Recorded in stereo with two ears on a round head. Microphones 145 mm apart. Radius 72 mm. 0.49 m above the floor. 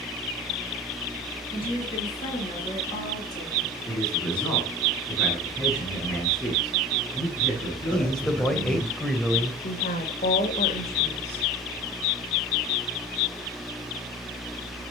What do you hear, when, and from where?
1.5 s a woman speaking: 40° left (ahead or behind), 6 m; by 3.7 s 25° left (ahead or behind), 7.5 m
3.9 s a man speaking: 15° left (ahead or behind), 6 m
7.9 s a man speaking: 5° left (ahead or behind), 2.5 m
9.6 s a woman speaking: 45° left (ahead or behind), 2 m